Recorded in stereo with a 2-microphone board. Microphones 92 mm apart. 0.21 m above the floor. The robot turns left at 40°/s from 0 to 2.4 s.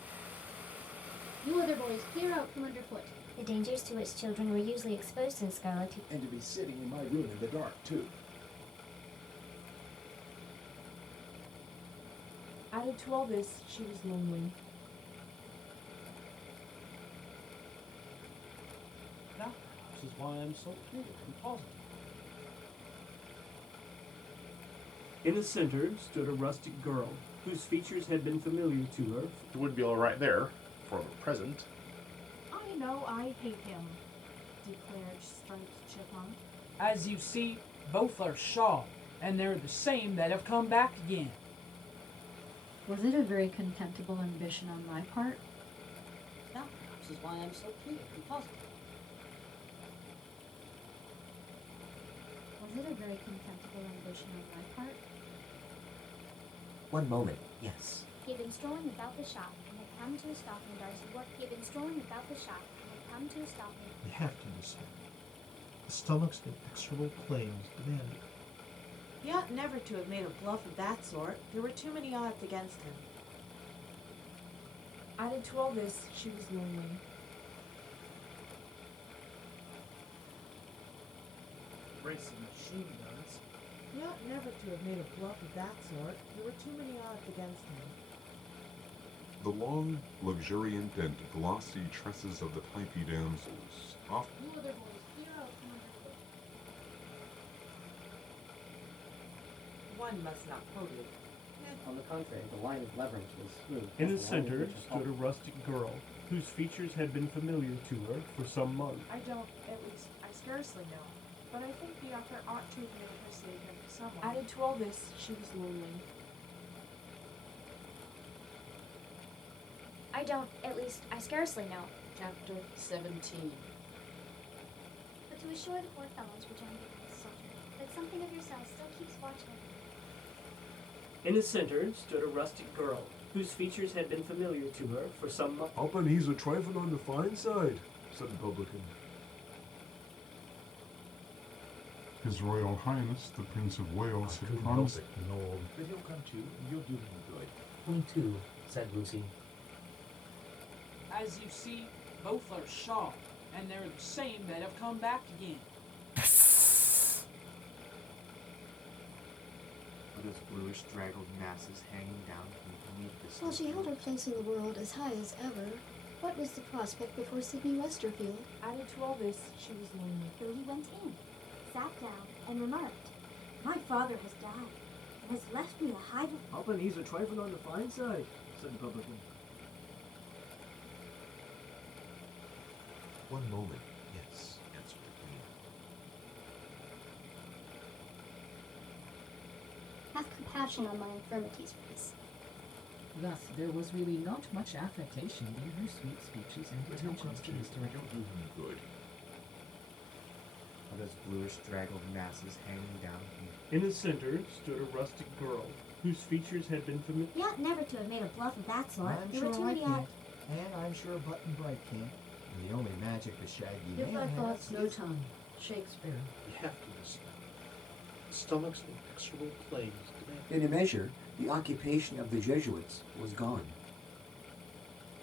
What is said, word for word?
You other boys, clear out from underfoot. The dangers to which children were usually exposed in Scarlet. And to be sitting in my room in the dark, too. Added to all this, she was lonely. That perhaps is why I'm so creative and positive. In the center stood a rustic girl, whose features had been familiar to her. It would be all right there, for the present. I know I hate him, declared Striped Chipmunk. As you see, both are Shaw, and they're the same that have come back again. Was it a very contemptible ambition on my part? That perhaps is why I'm so creative and positive. Was it a very contemptible ambition on my part? One moment, yes. He had been strolling about the shop and had come to a stop in Darcy Ward. He had been strolling about the shop and had come to a stop in... We have to understand. The stomach's inexorable claims demanded. He ought never to have made a bluff of that sort. There were too many odds against him. Added to all this, she was lonely. Racing machine guns. He ought never to have made a bluff of that sort. There were too many odds against him. The long, luxuriant, and glossy tresses of the Typee damsels often... You other boys, clear out from underfoot. One must not quote it. On the contrary, the line of leverage was smooth. In the center stood a rustic girl, whose features had been familiar to her for some months. I don't, at least, I scarcely know. But I think the author ought to have made her save him for someone. Added to all this, she was lonely. I don't, at least, I scarcely know. Chapter seventeen. But to assure the poor fellows, rejoined the soldier, that something of yourself still keeps watch over them. In the center stood a rustic girl, whose features had been familiar to her for some months. Up he's a trifle on the fine side, said the publican. His Royal Highness, the Prince of Wales, had promised it, Lord. But he'll come too, and you'll do him good. Me too, said Lucy. As you see, both are Shaw, and they're the same that have come back again. Are those bluish, draggled masses hanging down from beneath the... While she held her place in the world as high as ever, what was the prospect before Sydney Westerfield? Added to all this, she was lonely. So he went in, sat down, and remarked, "My father has died, and has left me a hive of..." Up and he's a trifle on the fine side, said the publican. One moment, yes, answered the queen. Have compassion on my infirmities, please. Thus, there was really not much affectation in her sweet speeches and attentions to Mister Don't do him good. Are those bluish, draggled masses hanging down here? In the center stood a rustic girl, whose features had been familiar. He ought never to have made a bluff of that sort. I'm there sure were too I many can't. And I'm sure Button Bright can't. And the only magic the Shaggy Man has... Give thy thoughts no tongue. Shakespeare. We have to listen. The stomach's inexorable claims demand. In a measure, the occupation of the Jesuits was gone.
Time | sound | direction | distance
1.4 | a woman speaking | 25° left | 2 m
3.4 | a woman speaking | 5° left (ahead or behind) | 1.2 m
6.1 | a man speaking | 40° right (ahead or behind) | 1.4 m
12.7 | a woman speaking | centre (ahead or behind) | 1.3 m
19.4 | a man speaking | 20° left (ahead or behind) | 1.0 m
25.2 | a man speaking | 30° right (ahead or behind) | 1.5 m
29.5 | a man speaking | 20° right (ahead or behind) | 1.0 m
32.5 | a woman speaking | centre (ahead or behind) | 2 m
36.8 | a woman speaking | 20° left (ahead or behind) | 1.0 m
42.9 | a woman speaking | 20° right (ahead or behind) | 1.5 m
46.5 | a man speaking | centre (ahead or behind) | 1.4 m
52.6 | a woman speaking | 30° right (ahead or behind) | 1.1 m
56.9 | a man speaking | 20° right (ahead or behind) | 1.1 m
58.3 | a woman speaking | 15° left (ahead or behind) | 0.9 m
61.4 | a woman speaking | 20° right (ahead or behind) | 1.0 m
64.0 | a man speaking | 20° left (ahead or behind) | 1.1 m
69.2 | a woman speaking | 5° right (ahead or behind) | 2.0 m
75.2 | a woman speaking | 20° right (ahead or behind) | 2.5 m
82.0 | a man speaking | 25° right (ahead or behind) | 2.5 m
83.9 | a woman speaking | 25° left (ahead or behind) | 1.6 m
89.4 | a man speaking | 5° right (ahead or behind) | 1.0 m
94.4 | a woman speaking | 45° right (ahead or behind) | 1.8 m
99.9 | a woman speaking | 20° right (ahead or behind) | 1.5 m
101.8 | a man speaking | 30° right (ahead or behind) | 1.4 m
104.0 | a man speaking | 20° left (ahead or behind) | 1.0 m
109.1 | a woman speaking | 30° right (ahead or behind) | 1.3 m
114.2 | a woman speaking | 10° right (ahead or behind) | 1.3 m
120.1 | a woman speaking | centre (ahead or behind) | 1.1 m
122.2 | a woman speaking | 10° right (ahead or behind) | 1.4 m
125.3 | a woman speaking | 10° right (ahead or behind) | 1.5 m
131.2 | a man speaking | 25° right (ahead or behind) | 2.5 m
135.8 | a man speaking | 10° right (ahead or behind) | 1.0 m
142.2 | a man speaking | 20° left (ahead or behind) | 1.0 m
144.2 | a man speaking | 5° left (ahead or behind) | 1.1 m
145.8 | a man speaking | 20° right (ahead or behind) | 1.8 m
147.9 | a man speaking | 25° right (ahead or behind) | 2 m
151.1 | a woman speaking | 5° left (ahead or behind) | 1.5 m
156.2 | a hiss | 20° right (ahead or behind) | 0.5 m
160.2 | a man speaking | 10° left (ahead or behind) | 1.8 m
163.4 | a woman speaking | 5° right (ahead or behind) | 1.0 m
168.6 | a woman speaking | 5° right (ahead or behind) | 1.0 m
170.4 | a woman speaking | 50° right (ahead or behind) | 1.5 m
176.5 | a man speaking | 15° left (ahead or behind) | 1.9 m
183.3 | a man speaking | centre (ahead or behind) | 1.0 m
190.1 | a woman speaking | 15° right (ahead or behind) | 2.5 m
193.2 | a man speaking | 15° left (ahead or behind) | 2.5 m
196.9 | a man speaking | 15° right (ahead or behind) | 1.3 m
200.9 | a man speaking | 25° left (ahead or behind) | 1.6 m
203.7 | a man speaking | 10° right (ahead or behind) | 1.2 m
207.3 | a woman speaking | 25° left (ahead or behind) | 1.1 m
209.0 | a man speaking | 25° left (ahead or behind) | 1.1 m
214.0 | a woman speaking | 20° right (ahead or behind) | 2.5 m
216.4 | a man speaking | 20° right (ahead or behind) | 1.9 m
220.5 | a man speaking | 30° right (ahead or behind) | 1.3 m